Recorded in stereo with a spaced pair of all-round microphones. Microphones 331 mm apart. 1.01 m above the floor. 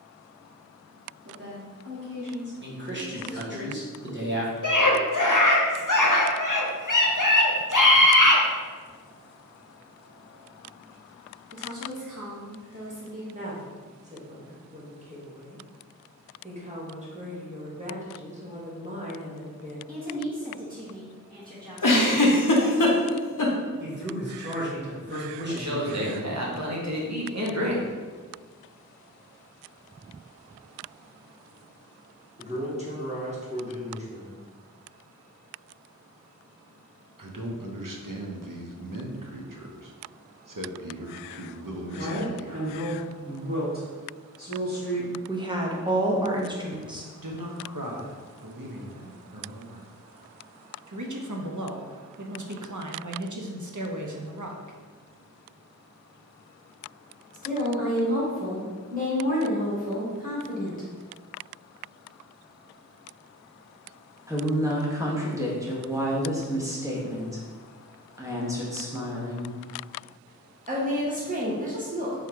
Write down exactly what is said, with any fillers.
In Christian countries, the day after. Natasha was calm, though sleeping. Now, said Mother, when we came away, think how much greater your advantages are than mine have been. Anthony sent it to me, answered John. He threw his charge into the first bush. She'll there and had plenty to eat and drink. The girl turned her eyes toward the Englishman. I don't understand these men creatures, said Peter to little Miss Right, and Wilt. Searle Street. We had all our instruments. Do not cry for leaving her mother. To reach it from below, it must be climbed by niches and stairways in the rock. Still, I am hopeful, nay, more than hopeful, confident. I will not contradict your wildest misstatement, I answered, smiling. Only in the spring, let us look.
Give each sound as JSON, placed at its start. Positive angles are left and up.
{"t": 1.2, "sound": "a woman speaking", "side_deg": -70, "distance_m": 1.9}
{"t": 2.6, "sound": "a man speaking", "side_deg": -35, "distance_m": 0.9}
{"t": 4.6, "sound": "a scream", "side_deg": 65, "distance_m": 0.8}
{"t": 11.5, "sound": "a woman speaking", "side_deg": -65, "distance_m": 1.3}
{"t": 13.3, "sound": "a woman speaking", "side_deg": -20, "distance_m": 1.0}
{"t": 19.9, "sound": "a woman speaking", "side_deg": -25, "distance_m": 0.9}
{"t": 21.8, "sound": "a giggle", "side_deg": 70, "distance_m": 0.6}
{"t": 23.8, "sound": "a man speaking", "side_deg": -35, "distance_m": 1.2}
{"t": 25.4, "sound": "a man speaking", "side_deg": -55, "distance_m": 0.8}
{"t": 32.4, "sound": "a man speaking", "side_deg": -20, "distance_m": 1.1}
{"t": 37.2, "sound": "a man speaking", "side_deg": -75, "distance_m": 0.6}
{"t": 42.0, "sound": "a woman speaking", "side_deg": -30, "distance_m": 2.0}
{"t": 45.3, "sound": "a woman speaking", "side_deg": -15, "distance_m": 0.7}
{"t": 47.2, "sound": "a man speaking", "side_deg": -80, "distance_m": 0.8}
{"t": 50.9, "sound": "a man speaking", "side_deg": -60, "distance_m": 0.6}
{"t": 57.3, "sound": "a woman speaking", "side_deg": 25, "distance_m": 1.2}
{"t": 64.3, "sound": "a woman speaking", "side_deg": -10, "distance_m": 0.8}
{"t": 70.7, "sound": "a woman speaking", "side_deg": -25, "distance_m": 0.6}